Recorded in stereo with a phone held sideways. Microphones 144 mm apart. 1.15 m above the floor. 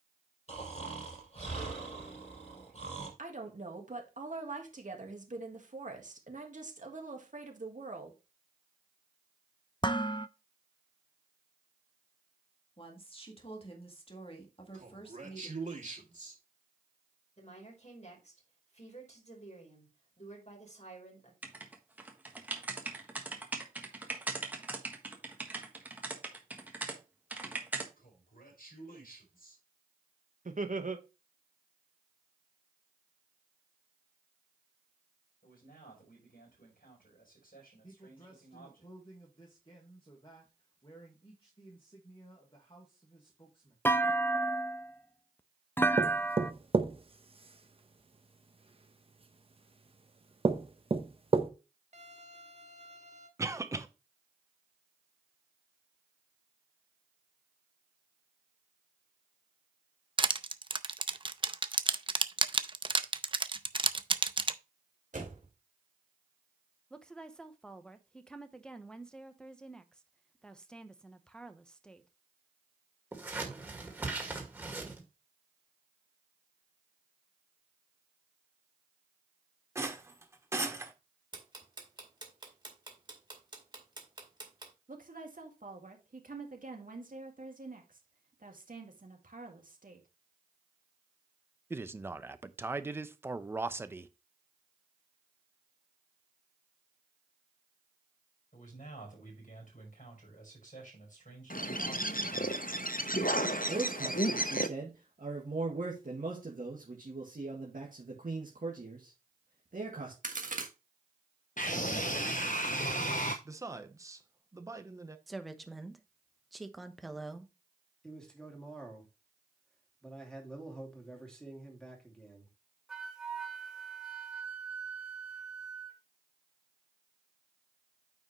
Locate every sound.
0.5 s snoring: 45° left (ahead or behind), 5.5 m
3.2 s a woman speaking: 60° right (ahead or behind), 1.9 m
9.8 s dishes clattering: 35° left (ahead or behind), 0.5 m
12.8 s a woman speaking: 40° left (ahead or behind), 1.9 m
14.7 s a man speaking: 60° right (ahead or behind), 2.5 m
17.4 s a woman speaking: 50° left (ahead or behind), 4.5 m
21.4 s writing: 10° right (ahead or behind), 1.5 m
28.0 s a man speaking: 85° left, 5 m
30.4 s laughter: 65° right (ahead or behind), 1.2 m
35.4 s a man speaking: 90° left, 5 m
37.8 s a man speaking: 35° left (ahead or behind), 1.7 m
43.9 s a clunk: 15° left (ahead or behind), 0.5 m
46.0 s knocking: 40° right (ahead or behind), 0.8 m
51.9 s a violin: 50° right (ahead or behind), 1.2 m
53.4 s a cough: 20° right (ahead or behind), 1.0 m
60.2 s crushing: 35° right (ahead or behind), 0.5 m
65.1 s a door slam: 60° right (ahead or behind), 2 m
66.9 s a woman speaking: 5° left (ahead or behind), 1.0 m
73.1 s scissors: 15° right (ahead or behind), 2.0 m
79.8 s a rattle: 20° right (ahead or behind), 1.1 m
81.3 s ticking: 30° right (ahead or behind), 2 m
84.9 s a woman speaking: 70° right (ahead or behind), 2 m
91.7 s a man speaking: 15° right (ahead or behind), 0.7 m
98.5 s a man speaking: 65° left (ahead or behind), 5 m
101.5 s a bird: 75° left (ahead or behind), 0.6 m
103.7 s a man speaking: 70° right (ahead or behind), 1.8 m
110.2 s a crack: 65° right (ahead or behind), 1.5 m
111.6 s a scream: 65° left (ahead or behind), 0.6 m
113.5 s a man speaking: 20° right (ahead or behind), 1.0 m
115.3 s a woman speaking: centre (ahead or behind), 1.0 m
118.0 s a man speaking: 5° left (ahead or behind), 2.5 m
122.9 s a flute: 5° right (ahead or behind), 1.9 m